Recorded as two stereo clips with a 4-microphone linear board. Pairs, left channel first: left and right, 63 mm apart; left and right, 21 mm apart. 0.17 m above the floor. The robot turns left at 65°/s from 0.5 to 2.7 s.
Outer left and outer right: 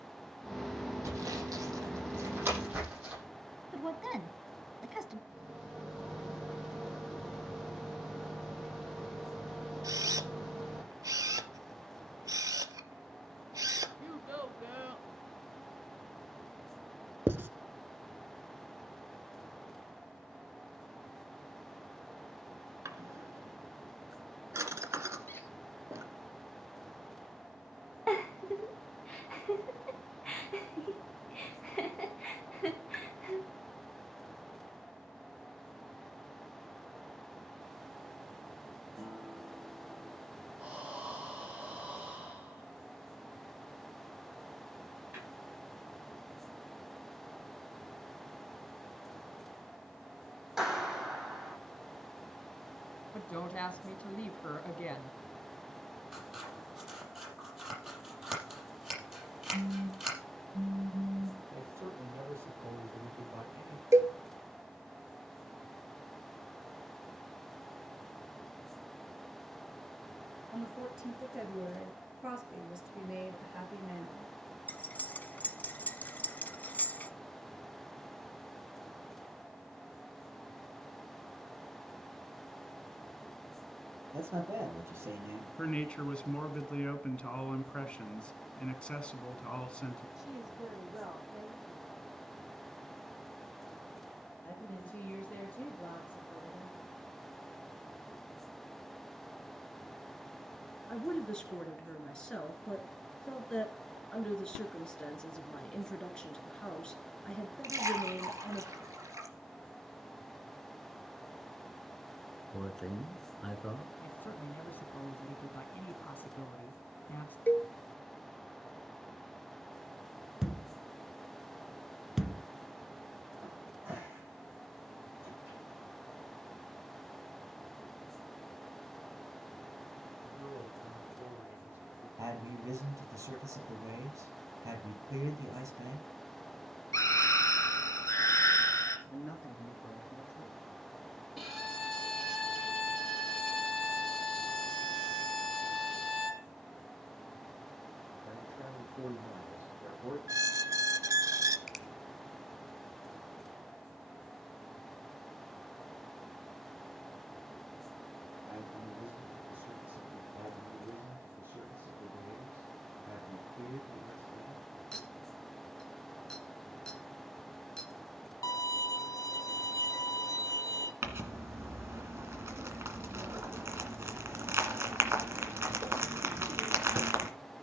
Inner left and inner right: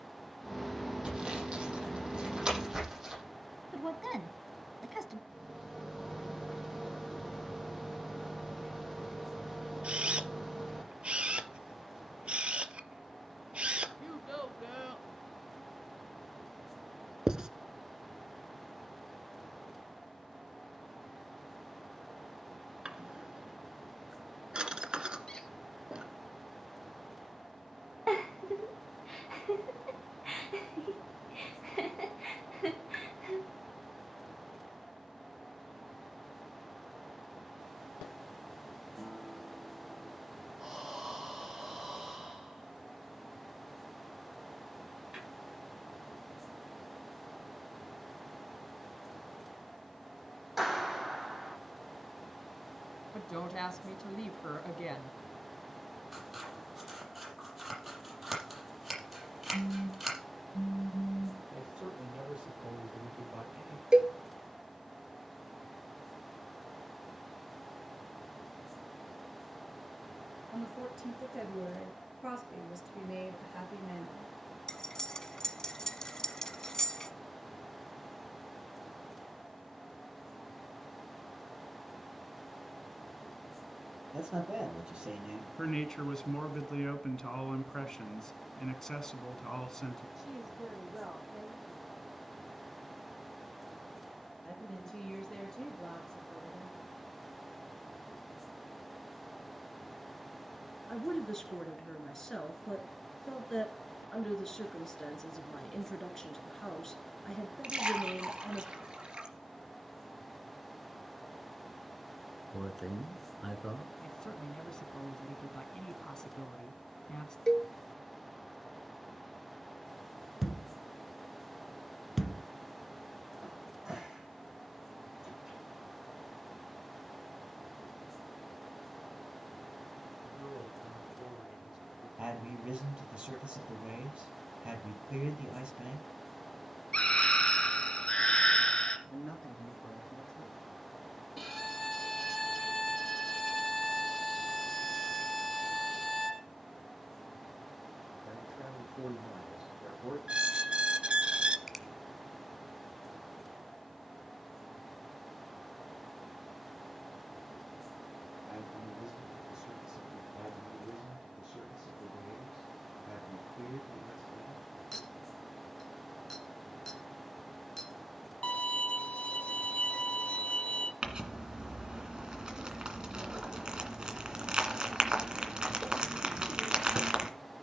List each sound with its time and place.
1.0 s sawing: 45° right (ahead or behind), 8 m; by 3.2 s 25° right (ahead or behind), 8 m
3.7 s a woman speaking: 5° right (ahead or behind), 1.1 m
5.3 s a rattle: 15° right (ahead or behind), 6 m
9.8 s a camera shutter: 75° right (ahead or behind), 0.7 m
14.0 s a child speaking: 25° right (ahead or behind), 0.6 m
17.3 s writing: 40° right (ahead or behind), 0.6 m
22.9 s a drawer: 50° right (ahead or behind), 1.4 m
25.3 s a squeak: 35° left (ahead or behind), 1.9 m
28.1 s a giggle: 5° left (ahead or behind), 2.5 m
32.9 s tapping: 5° left (ahead or behind), 2 m
39.0 s a guitar: 30° right (ahead or behind), 8 m
40.6 s breathing: 20° right (ahead or behind), 5 m
45.1 s a snare drum: 40° right (ahead or behind), 8 m
50.6 s a clap: 10° right (ahead or behind), 7.5 m
53.1 s a woman speaking: 25° left (ahead or behind), 1.2 m
56.1 s scissors: 10° right (ahead or behind), 5.5 m
59.5 s a phone buzzing: 20° right (ahead or behind), 5 m
61.5 s a man speaking: 50° right (ahead or behind), 6 m
63.9 s a cowbell: 50° right (ahead or behind), 0.8 m
70.5 s a woman speaking: 15° right (ahead or behind), 10 m
74.7 s cutlery clinking: 30° left (ahead or behind), 0.8 m
84.1 s a man speaking: 45° right (ahead or behind), 4.5 m
85.6 s a man speaking: 20° left (ahead or behind), 1.4 m
90.2 s a woman speaking: 10° right (ahead or behind), 8 m
94.4 s a woman speaking: 15° left (ahead or behind), 3.5 m
100.9 s a woman speaking: 15° left (ahead or behind), 2.5 m
107.6 s a splash: 60° right (ahead or behind), 2.5 m
112.5 s a man speaking: 5° left (ahead or behind), 1.7 m
114.0 s a man speaking: 35° left (ahead or behind), 1.8 m
117.5 s a cowbell: 35° left (ahead or behind), 0.6 m
120.4 s a thud: 5° right (ahead or behind), 0.7 m
123.4 s a cupboard door: 30° right (ahead or behind), 9 m
130.2 s a man speaking: 30° right (ahead or behind), 5 m
132.2 s a man speaking: 60° right (ahead or behind), 5.5 m
136.9 s a scream: 60° left (ahead or behind), 2.5 m
139.1 s a man speaking: 20° left (ahead or behind), 2.5 m
141.4 s a violin: centre (ahead or behind), 3.5 m
148.2 s a man speaking: 35° right (ahead or behind), 8 m
150.3 s a squeak: 65° right (ahead or behind), 0.8 m
151.7 s a finger snap: 5° left (ahead or behind), 1.4 m
158.4 s a man speaking: 30° right (ahead or behind), 7 m
160.3 s a man speaking: 40° right (ahead or behind), 4.5 m
164.9 s a clink: 15° left (ahead or behind), 1.5 m
168.4 s a violin: 75° left (ahead or behind), 0.6 m
171.0 s crumpling: 45° right (ahead or behind), 2 m